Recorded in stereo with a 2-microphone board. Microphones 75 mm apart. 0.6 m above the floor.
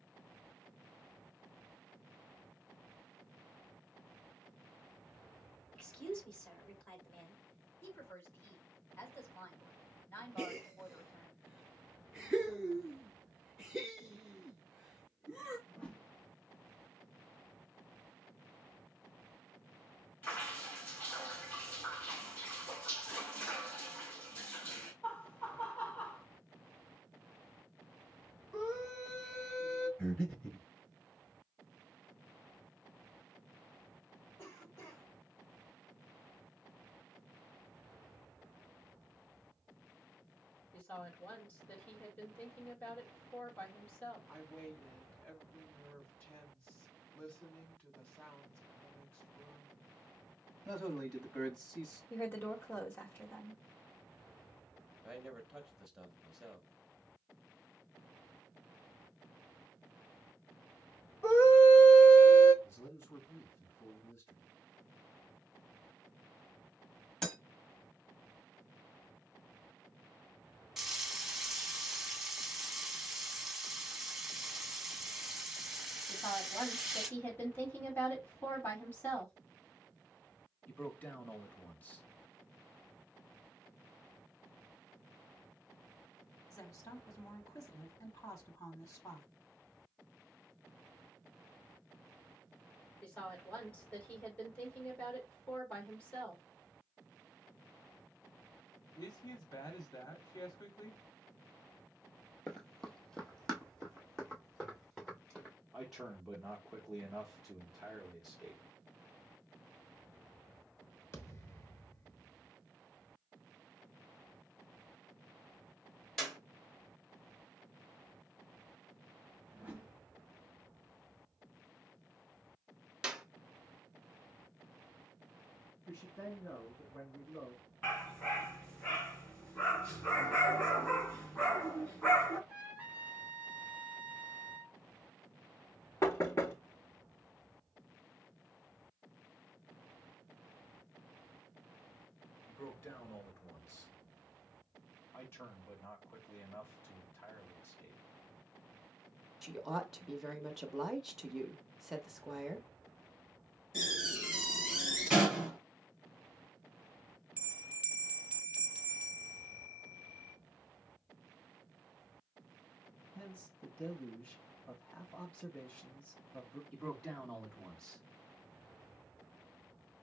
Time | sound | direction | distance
5.7 | a woman speaking | 15° left (ahead or behind) | 1.9 m
7.8 | a woman speaking | 30° left (ahead or behind) | 1.6 m
10.4 | a gasp | 5° right (ahead or behind) | 3.5 m
15.7 | a whoosh | 15° left (ahead or behind) | 0.7 m
20.2 | dripping | 20° left (ahead or behind) | 3 m
25.0 | laughter | 20° left (ahead or behind) | 0.6 m
28.5 | a scream | 5° right (ahead or behind) | 3 m
30.0 | breathing | 15° left (ahead or behind) | 3 m
34.4 | a cough | 25° left (ahead or behind) | 1.9 m
40.7 | a woman speaking | 25° left (ahead or behind) | 1.7 m
44.3 | a woman speaking | 20° left (ahead or behind) | 2.5 m
50.6 | a man speaking | 5° left (ahead or behind) | 3.5 m
52.1 | a woman speaking | 30° left (ahead or behind) | 1.4 m
55.0 | a man speaking | 5° right (ahead or behind) | 1.1 m
61.2 | a scream | 30° left (ahead or behind) | 1.4 m
62.6 | a man speaking | 40° left (ahead or behind) | 1.4 m
67.2 | breaking glass | 10° left (ahead or behind) | 1.3 m
70.8 | frying | 5° right (ahead or behind) | 1.1 m
76.1 | a woman speaking | 30° left (ahead or behind) | 1.9 m
80.7 | a man speaking | 25° left (ahead or behind) | 0.9 m
86.5 | a woman speaking | 50° left (ahead or behind) | 1.3 m
93.0 | a woman speaking | 20° left (ahead or behind) | 1.9 m
99.0 | a man speaking | 60° left (ahead or behind) | 1.1 m
102.5 | running footsteps | 10° left (ahead or behind) | 0.7 m
105.7 | a man speaking | 5° right (ahead or behind) | 1.0 m
111.1 | a thud | 35° left (ahead or behind) | 0.8 m
116.2 | a clap | 5° left (ahead or behind) | 1.9 m
119.5 | a whoosh | 25° right (ahead or behind) | 0.9 m
123.0 | a clap | 10° right (ahead or behind) | 0.8 m
125.9 | a man speaking | 35° left (ahead or behind) | 1.8 m
127.8 | a dog barking | 20° left (ahead or behind) | 1.6 m
132.5 | a trumpet | 20° right (ahead or behind) | 1.6 m
136.0 | knocking | 40° left (ahead or behind) | 0.8 m
142.5 | a man speaking | 35° left (ahead or behind) | 1.4 m
145.1 | a man speaking | 35° left (ahead or behind) | 1.4 m
149.4 | a woman speaking | 5° right (ahead or behind) | 0.8 m
153.7 | a door slam | 10° right (ahead or behind) | 3.5 m
157.4 | a bell | 20° right (ahead or behind) | 0.6 m
163.2 | a man speaking | 20° left (ahead or behind) | 0.7 m
166.7 | a man speaking | 10° left (ahead or behind) | 1.6 m